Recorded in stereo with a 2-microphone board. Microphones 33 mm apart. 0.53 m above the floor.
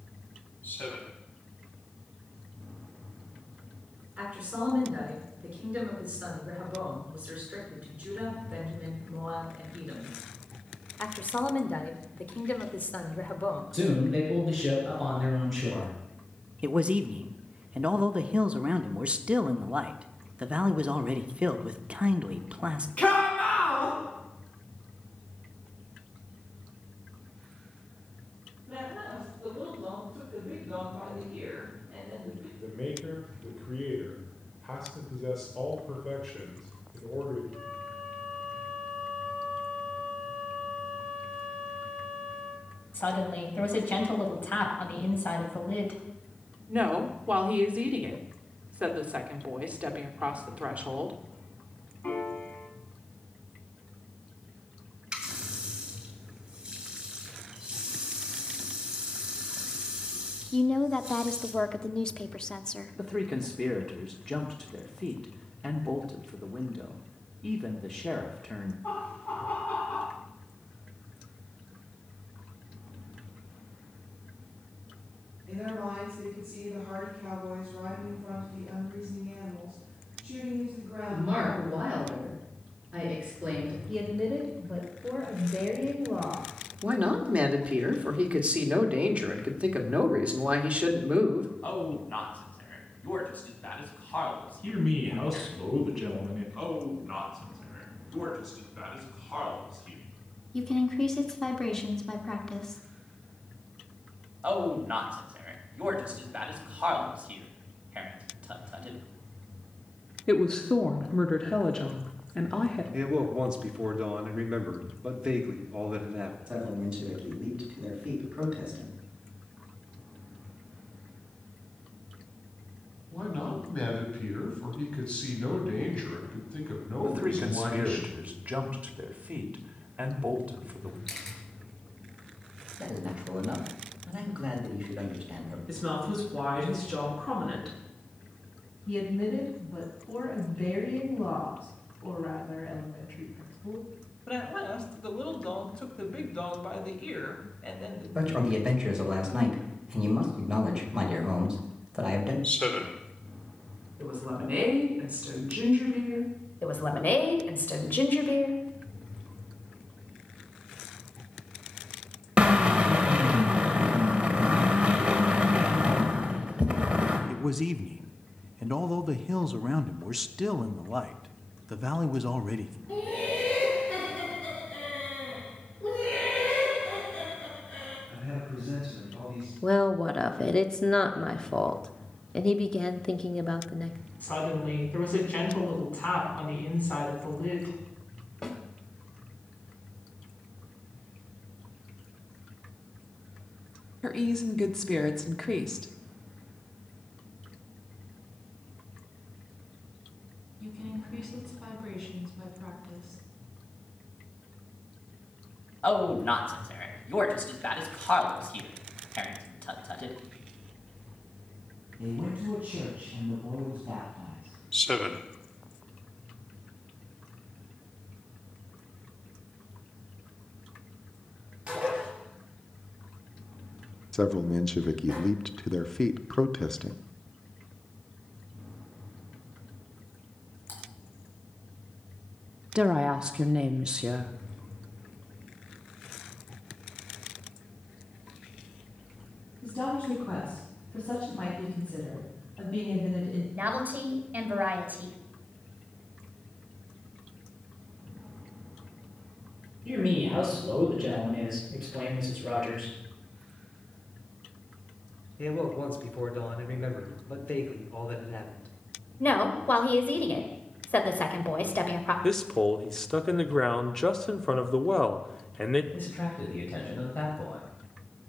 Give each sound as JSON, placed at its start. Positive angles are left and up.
{"t": 0.6, "sound": "a man speaking", "side_deg": 75, "distance_m": 3.5}
{"t": 4.2, "sound": "a woman speaking", "side_deg": -35, "distance_m": 7.0}
{"t": 11.0, "sound": "a woman speaking", "side_deg": 55, "distance_m": 1.3}
{"t": 13.7, "sound": "a man speaking", "side_deg": 0, "distance_m": 6.5}
{"t": 16.6, "sound": "a man speaking", "side_deg": -35, "distance_m": 0.9}
{"t": 23.0, "sound": "a shout", "side_deg": 40, "distance_m": 5.0}
{"t": 28.7, "sound": "a woman speaking", "side_deg": -25, "distance_m": 9.0}
{"t": 32.6, "sound": "a man speaking", "side_deg": 5, "distance_m": 2.0}
{"t": 37.5, "sound": "a flute", "side_deg": 60, "distance_m": 3.0}
{"t": 42.9, "sound": "a woman speaking", "side_deg": 65, "distance_m": 3.5}
{"t": 46.7, "sound": "a woman speaking", "side_deg": -45, "distance_m": 1.7}
{"t": 52.0, "sound": "a piano", "side_deg": 70, "distance_m": 1.6}
{"t": 55.1, "sound": "a running tap", "side_deg": -20, "distance_m": 2.0}
{"t": 60.5, "sound": "a woman speaking", "side_deg": 25, "distance_m": 0.7}
{"t": 63.0, "sound": "a man speaking", "side_deg": 15, "distance_m": 1.2}
{"t": 68.8, "sound": "laughter", "side_deg": 55, "distance_m": 4.0}
{"t": 75.5, "sound": "a woman speaking", "side_deg": -25, "distance_m": 8.5}
{"t": 81.1, "sound": "a woman speaking", "side_deg": -25, "distance_m": 8.5}
{"t": 83.9, "sound": "a woman speaking", "side_deg": 0, "distance_m": 2.0}
{"t": 86.8, "sound": "a man speaking", "side_deg": -40, "distance_m": 1.6}
{"t": 91.6, "sound": "a man speaking", "side_deg": 50, "distance_m": 3.5}
{"t": 94.6, "sound": "a man speaking", "side_deg": 5, "distance_m": 4.5}
{"t": 96.5, "sound": "a man speaking", "side_deg": 0, "distance_m": 5.0}
{"t": 100.5, "sound": "a woman speaking", "side_deg": 15, "distance_m": 1.6}
{"t": 104.4, "sound": "a man speaking", "side_deg": -35, "distance_m": 3.0}
{"t": 110.3, "sound": "a woman speaking", "side_deg": 20, "distance_m": 1.0}
{"t": 112.9, "sound": "a man speaking", "side_deg": -20, "distance_m": 1.3}
{"t": 116.5, "sound": "a man speaking", "side_deg": -25, "distance_m": 5.0}
{"t": 123.1, "sound": "a man speaking", "side_deg": 30, "distance_m": 4.5}
{"t": 127.0, "sound": "a man speaking", "side_deg": -45, "distance_m": 2.0}
{"t": 131.1, "sound": "a camera shutter", "side_deg": 15, "distance_m": 2.5}
{"t": 132.8, "sound": "a man speaking", "side_deg": -30, "distance_m": 3.5}
{"t": 135.7, "sound": "a woman speaking", "side_deg": 5, "distance_m": 7.0}
{"t": 138.9, "sound": "a woman speaking", "side_deg": 70, "distance_m": 3.0}
{"t": 144.3, "sound": "a woman speaking", "side_deg": 30, "distance_m": 2.5}
{"t": 148.2, "sound": "a man speaking", "side_deg": -15, "distance_m": 3.0}
{"t": 152.4, "sound": "a man speaking", "side_deg": 35, "distance_m": 1.8}
{"t": 154.0, "sound": "a woman speaking", "side_deg": -40, "distance_m": 5.5}
{"t": 156.6, "sound": "a woman speaking", "side_deg": 60, "distance_m": 2.5}
{"t": 162.4, "sound": "a drill", "side_deg": -30, "distance_m": 1.7}
{"t": 167.3, "sound": "a man speaking", "side_deg": -5, "distance_m": 0.6}
{"t": 172.9, "sound": "laughter", "side_deg": 35, "distance_m": 5.5}
{"t": 178.1, "sound": "a man speaking", "side_deg": 0, "distance_m": 6.5}
{"t": 179.6, "sound": "a woman speaking", "side_deg": 20, "distance_m": 0.7}
{"t": 184.2, "sound": "a woman speaking", "side_deg": 50, "distance_m": 5.5}
{"t": 188.4, "sound": "a snare drum", "side_deg": 20, "distance_m": 2.0}
{"t": 194.0, "sound": "a woman speaking", "side_deg": 15, "distance_m": 1.2}
{"t": 200.6, "sound": "a woman speaking", "side_deg": 0, "distance_m": 5.0}
{"t": 205.8, "sound": "a man speaking", "side_deg": 50, "distance_m": 2.5}
{"t": 212.0, "sound": "a man speaking", "side_deg": -50, "distance_m": 5.0}
{"t": 214.7, "sound": "a man speaking", "side_deg": 10, "distance_m": 0.8}
{"t": 221.7, "sound": "dishes clattering", "side_deg": -30, "distance_m": 8.0}
{"t": 224.1, "sound": "a man speaking", "side_deg": 10, "distance_m": 0.6}
{"t": 230.7, "sound": "typing on a keyboard", "side_deg": 85, "distance_m": 3.0}
{"t": 232.8, "sound": "a woman speaking", "side_deg": -25, "distance_m": 0.6}
{"t": 239.6, "sound": "a woman speaking", "side_deg": 35, "distance_m": 4.0}
{"t": 243.6, "sound": "a woman speaking", "side_deg": -55, "distance_m": 2.5}
{"t": 249.8, "sound": "a man speaking", "side_deg": -5, "distance_m": 9.0}
{"t": 255.4, "sound": "a man speaking", "side_deg": 55, "distance_m": 2.0}
{"t": 259.2, "sound": "a woman speaking", "side_deg": 60, "distance_m": 1.7}
{"t": 262.2, "sound": "a man speaking", "side_deg": 15, "distance_m": 0.9}
{"t": 265.9, "sound": "a man speaking", "side_deg": 65, "distance_m": 2.5}